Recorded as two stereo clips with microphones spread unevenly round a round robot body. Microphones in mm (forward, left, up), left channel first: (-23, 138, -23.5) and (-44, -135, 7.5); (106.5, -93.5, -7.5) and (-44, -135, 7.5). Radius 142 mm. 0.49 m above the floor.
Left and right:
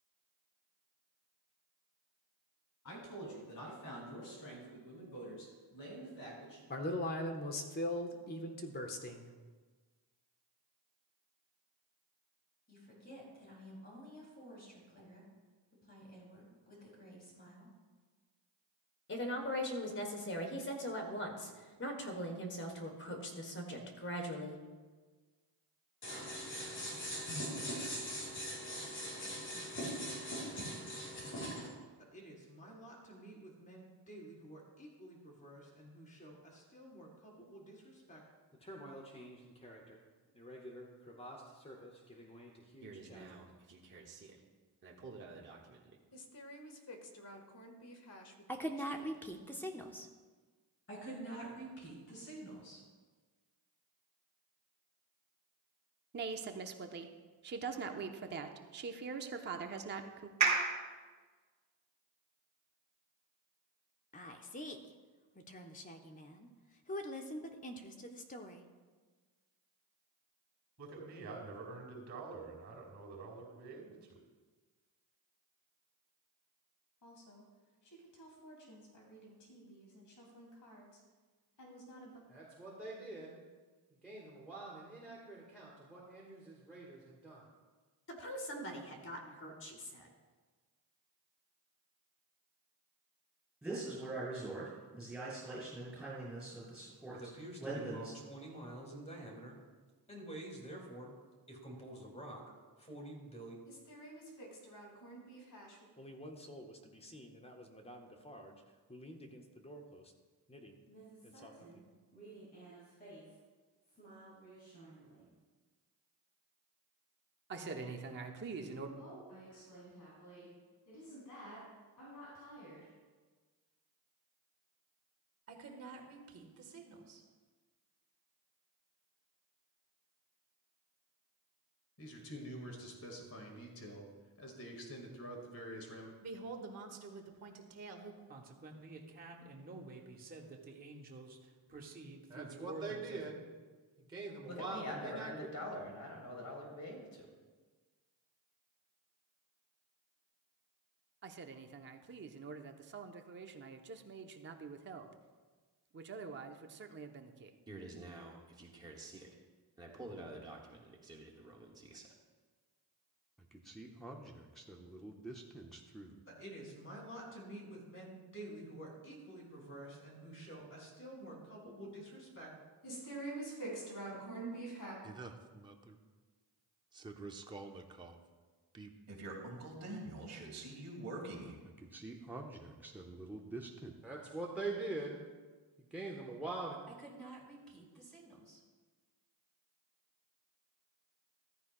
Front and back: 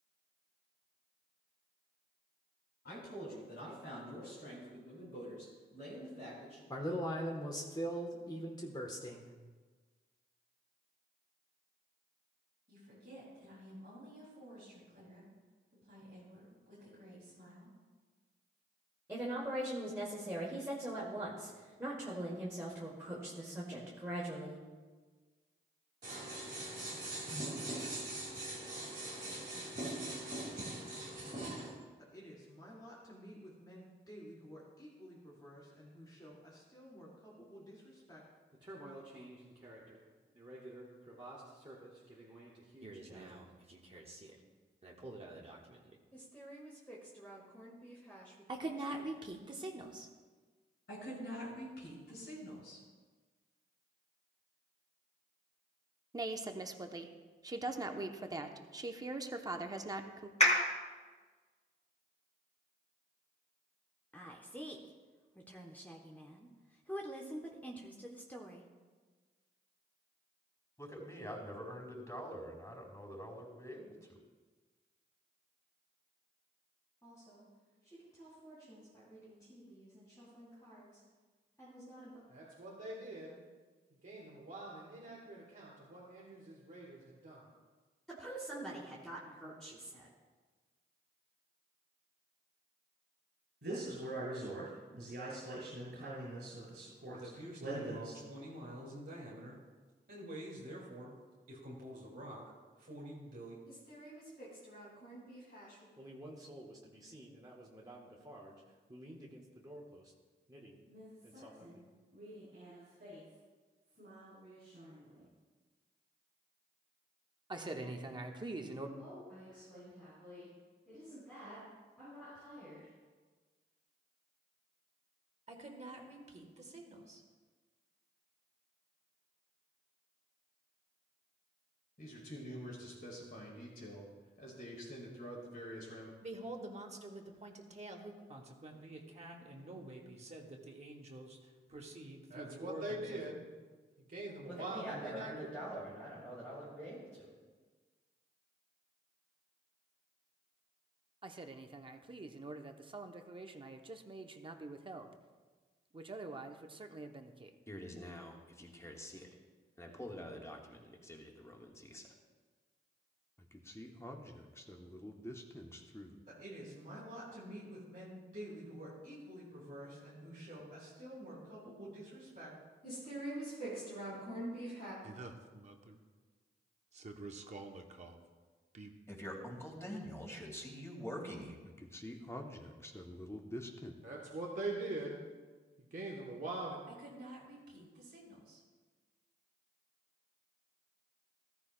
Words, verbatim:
Our little island was filled even to bursting. If an operation was necessary, he said so at once, not troubling himself to approach the subject gradually. But it is my lot to meet with men daily who are equally perverse and who show a still more culpable disrespect. The turmoil changed in character, irregular, crevassed surface giving way into huge... Here it is now, if you care to see it. And I pulled it out of the document. His theory was fixed around corned beef hash with... I could not repeat the signals. I could not repeat the signals. Nay, said Miss Woodley. She does not weep for that. She fears her father has not... I see, returned the Shaggy Man, who had listened with interest to the story. Look at me, I've never earned a dollar, and I don't know that I'll ever be able to. Also, she could tell fortunes by reading tea leaves and shuffling cards, and was not a... That's what they did. It gave them a wild and inaccurate account of what Andrews' raiders had done. Suppose somebody had gotten hurt, she said. This is where I resort, as the isolation and kindliness of the supports it appears to be about twenty miles in diameter, and weighs, therefore, if composed of rock, forty billion... His theory was fixed around corned beef hash with... Only one soul was to be seen, and that was Madame Defarge, who leaned against the doorpost, knitting and softly. Reading Anna's face, smiled reassuringly. I said anything I please in order... Oh, I exclaimed happily. It isn't that. I'm not tired. I could not repeat the signals. These are too numerous to specify in detail, as they extended throughout the various ramifications. Behold the monster with the pointed tail, who... Consequently, it can in no way be said that the angels perceived... That's what they did. It gave them a wild... Look at me, I've never earned a dollar, and I don't know that I'll ever be able to. I said anything I please in order that the solemn declaration I have just made should not be withheld, which otherwise would certainly have been the case. Here it is now, if you care to see it. And I pulled it out of the document and exhibited the Roman Zisa. I could see objects at a little distance through... But it is my lot to meet with men daily who are equally perverse and who show a still more culpable disrespect. His theory was fixed around corned beef hat. Enough, mother, said Raskolnikov, deep... If your Uncle Daniel should see you working... I could see objects at a little distance. That's what they did. It gave them a wild... I could not repeat the signals.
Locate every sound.
2.9 s a man speaking: 50° left, 4 m; by 6.6 s 80° left, 8 m
6.7 s a man speaking: 65° left, 0.9 m
12.7 s a woman speaking: 145° left, 5 m
19.1 s a woman speaking: 115° left, 1.7 m
26.0 s scissors: 130° left, 3 m
32.0 s a woman speaking: 60° left, 1.5 m
38.5 s a man speaking: 135° left, 1.1 m
42.8 s a man speaking: 130° right, 1.2 m
46.1 s a woman speaking: 95° left, 1.4 m
48.5 s a woman speaking: 150° left, 0.8 m
50.9 s a woman speaking: 35° left, 6 m
56.1 s a woman speaking: 110° right, 0.8 m
60.4 s a clap: 30° right, 3.5 m
64.1 s a woman speaking: 80° left, 0.7 m
70.8 s a man speaking: 50° right, 4.5 m
77.0 s a woman speaking: 95° left, 2.5 m
82.3 s a man speaking: 175° left, 2 m
88.1 s a woman speaking: 100° left, 1.8 m
93.6 s a man speaking: straight behind, 6 m
97.1 s a man speaking: 150° left, 3 m
103.7 s a woman speaking: 60° left, 3.5 m
106.0 s a man speaking: 130° left, 1.0 m
110.9 s a woman speaking: 145° left, 5 m
117.5 s a man speaking: 120° right, 1.1 m
119.0 s a woman speaking: 105° left, 4.5 m
125.5 s a woman speaking: 125° right, 2.0 m
132.0 s a man speaking: 55° left, 1.7 m
136.2 s a woman speaking: 120° right, 1.5 m
138.3 s a man speaking: 145° right, 1.4 m
142.3 s a man speaking: 170° right, 2.0 m
144.5 s a man speaking: 100° left, 2.5 m
151.2 s a man speaking: 125° right, 0.8 m
157.7 s a man speaking: 20° right, 1.2 m
163.4 s a man speaking: 15° left, 0.8 m
166.3 s a woman speaking: 130° left, 4 m
172.8 s a woman speaking: 70° left, 5 m
175.0 s a man speaking: 170° right, 0.8 m
179.1 s a man speaking: 55° right, 2.5 m
181.7 s a man speaking: 5° right, 0.8 m
184.0 s a man speaking: 175° left, 1.0 m
186.9 s a woman speaking: 170° left, 4 m